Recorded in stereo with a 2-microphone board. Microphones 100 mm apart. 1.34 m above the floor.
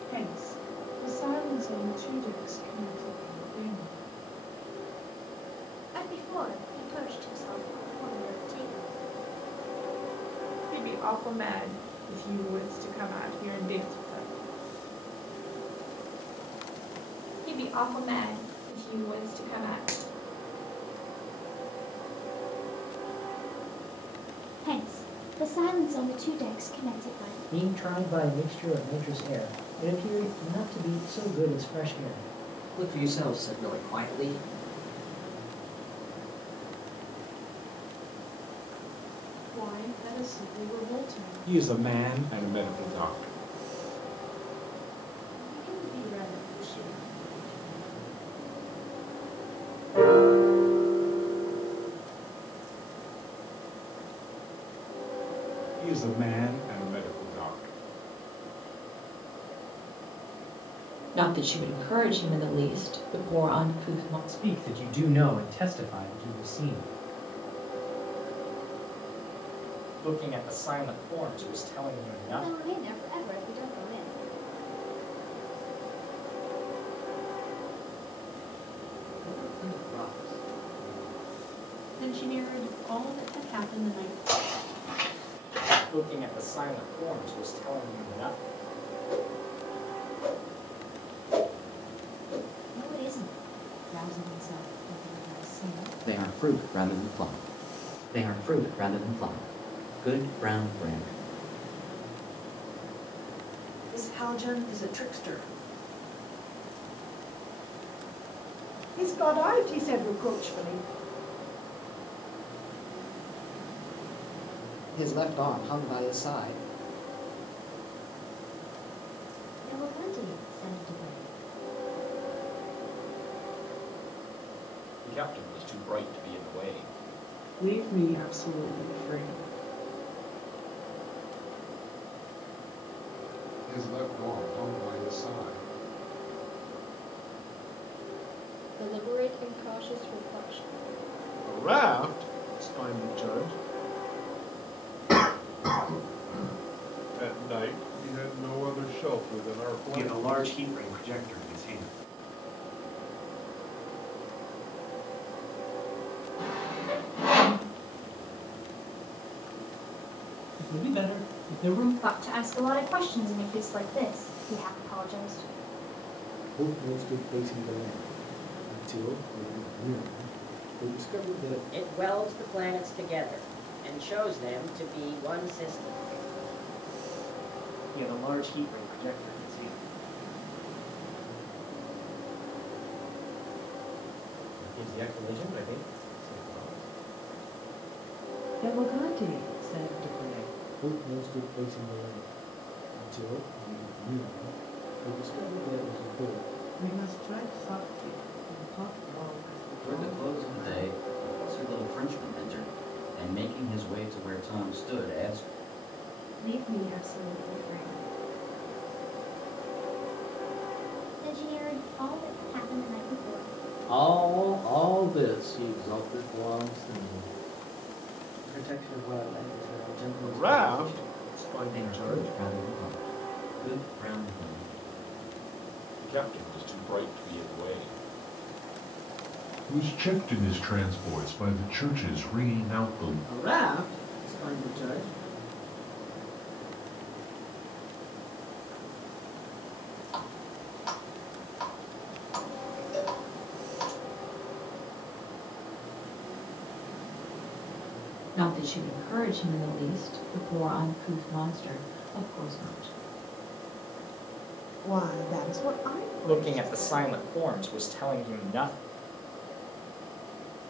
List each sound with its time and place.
0.1 s a woman speaking: 40° left (ahead or behind), 1.2 m; by 4.0 s 25° left (ahead or behind), 3.5 m
5.9 s a woman speaking: 5° right (ahead or behind), 1.9 m
10.7 s a woman speaking: 25° right (ahead or behind), 0.7 m
17.5 s a woman speaking: 55° left (ahead or behind), 1.1 m
19.9 s a dropped coin: 20° right (ahead or behind), 0.6 m
24.6 s a woman speaking: 45° left (ahead or behind), 0.7 m
27.5 s a man speaking: 10° left (ahead or behind), 0.8 m
32.8 s a man speaking: 40° left (ahead or behind), 1.1 m
39.5 s a woman speaking: 35° left (ahead or behind), 1.7 m
41.5 s a man speaking: 60° right (ahead or behind), 0.6 m
45.4 s a woman speaking: centre (ahead or behind), 1.7 m
49.9 s a piano: 35° left (ahead or behind), 1.8 m
55.8 s a man speaking: 10° left (ahead or behind), 1.5 m
61.1 s a woman speaking: 60° right (ahead or behind), 0.7 m
64.3 s a man speaking: 20° right (ahead or behind), 1.5 m
70.0 s a man speaking: 10° left (ahead or behind), 2.5 m
72.3 s a woman speaking: 45° right (ahead or behind), 0.9 m
79.2 s a man speaking: 15° left (ahead or behind), 2 m
82.0 s a woman speaking: 10° left (ahead or behind), 1.0 m
84.3 s knocking: 20° left (ahead or behind), 2 m
85.9 s a man speaking: 15° left (ahead or behind), 2.5 m
89.1 s a whoosh: 10° left (ahead or behind), 1.1 m
92.7 s a woman speaking: 35° left (ahead or behind), 2.5 m
96.0 s a man speaking: 45° left (ahead or behind), 0.5 m
98.1 s a man speaking: 5° left (ahead or behind), 1.3 m
103.9 s a woman speaking: 35° left (ahead or behind), 1.8 m
109.0 s a woman speaking: 15° left (ahead or behind), 0.9 m
115.0 s a man speaking: 60° left (ahead or behind), 0.7 m
119.7 s a woman speaking: 50° left (ahead or behind), 1.3 m
125.0 s a man speaking: 5° left (ahead or behind), 1.6 m
127.6 s a woman speaking: 80° left, 0.7 m
133.7 s a man speaking: 10° left (ahead or behind), 2.5 m
138.8 s a woman speaking: 75° right (ahead or behind), 0.7 m
141.5 s a man speaking: 10° left (ahead or behind), 0.7 m
145.1 s a cough: centre (ahead or behind), 2 m
147.2 s a man speaking: centre (ahead or behind), 0.6 m
149.9 s a man speaking: 5° right (ahead or behind), 1.9 m
156.4 s sawing: 20° left (ahead or behind), 1.8 m
160.6 s a man speaking: 70° left (ahead or behind), 1.1 m
162.0 s a woman speaking: 20° left (ahead or behind), 2.5 m
166.6 s a man speaking: 30° right (ahead or behind), 0.8 m
171.7 s a man speaking: 5° right (ahead or behind), 1.1 m
177.9 s a man speaking: 45° left (ahead or behind), 0.7 m
184.6 s a man speaking: 30° right (ahead or behind), 1.5 m
188.6 s a woman speaking: 15° right (ahead or behind), 0.6 m
190.8 s a man speaking: 45° right (ahead or behind), 0.9 m
196.8 s a man speaking: 45° left (ahead or behind), 2.0 m
199.8 s a man speaking: 20° left (ahead or behind), 2.5 m
206.4 s a woman speaking: 50° right (ahead or behind), 1.1 m
211.2 s a woman speaking: 10° left (ahead or behind), 2.5 m
213.9 s a man speaking: 60° left (ahead or behind), 0.7 m
218.4 s a man speaking: 25° left (ahead or behind), 3 m
220.2 s a man speaking: 20° right (ahead or behind), 0.5 m
221.7 s a man speaking: 5° left (ahead or behind), 2.5 m
226.0 s a man speaking: 50° left (ahead or behind), 0.8 m
229.7 s a man speaking: 20° left (ahead or behind), 2.5 m
233.3 s a man speaking: 15° left (ahead or behind), 3 m
240.1 s a running tap: centre (ahead or behind), 1.8 m
242.9 s a cowbell: 5° left (ahead or behind), 2.5 m
248.3 s a woman speaking: 40° left (ahead or behind), 2 m
254.8 s a woman speaking: 40° left (ahead or behind), 0.6 m
256.3 s a man speaking: 10° left (ahead or behind), 0.8 m